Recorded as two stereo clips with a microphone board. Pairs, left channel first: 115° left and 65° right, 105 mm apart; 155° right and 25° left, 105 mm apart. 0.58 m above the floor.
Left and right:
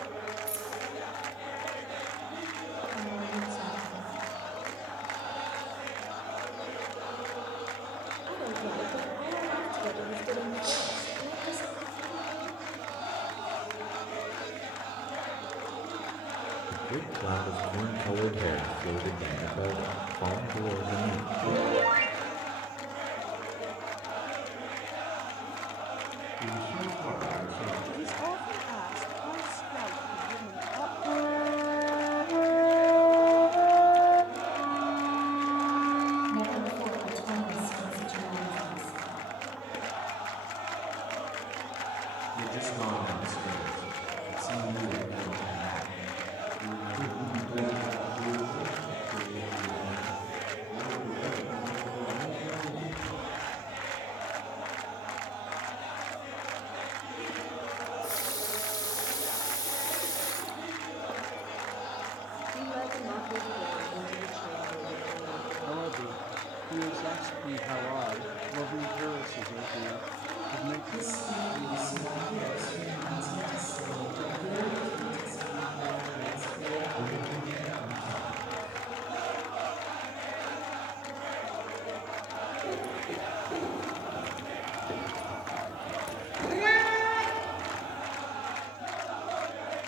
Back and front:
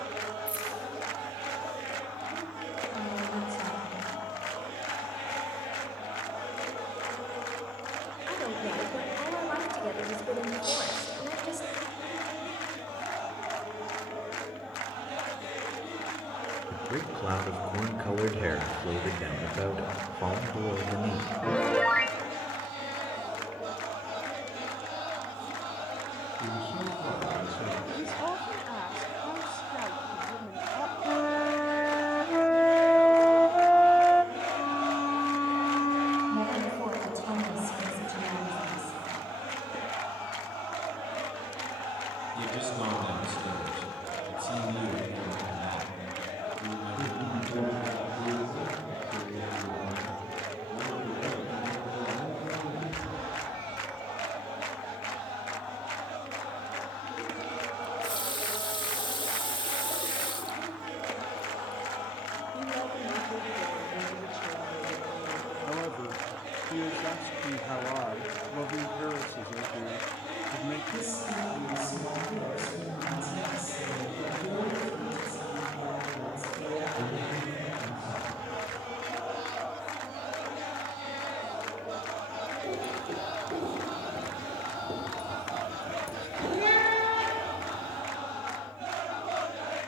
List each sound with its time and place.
0.5 s a dropped coin: 100° left, 3.5 m
3.0 s a woman speaking: 110° right, 2.5 m
8.3 s a woman speaking: 70° right, 2.5 m
10.6 s breaking glass: 115° right, 4 m
16.7 s a man speaking: 100° left, 1.7 m
21.4 s a piano: 80° right, 0.7 m
26.4 s a man speaking: 135° right, 5.5 m
27.9 s a woman speaking: 130° left, 0.8 m
31.1 s a flute: 125° left, 0.5 m
34.3 s a violin: 145° right, 9.5 m
36.3 s a woman speaking: 85° left, 5.5 m
42.4 s a man speaking: 55° left, 5 m
47.0 s a man speaking: 125° right, 7 m
52.9 s a shout: 45° left, 8 m
57.8 s a running tap: 165° left, 1.1 m
62.5 s a woman speaking: 150° right, 2 m
65.7 s a man speaking: 105° right, 0.9 m
70.9 s a woman speaking: 175° left, 8.5 m
77.0 s a man speaking: 110° right, 7 m
82.6 s a cat meowing: 25° left, 3 m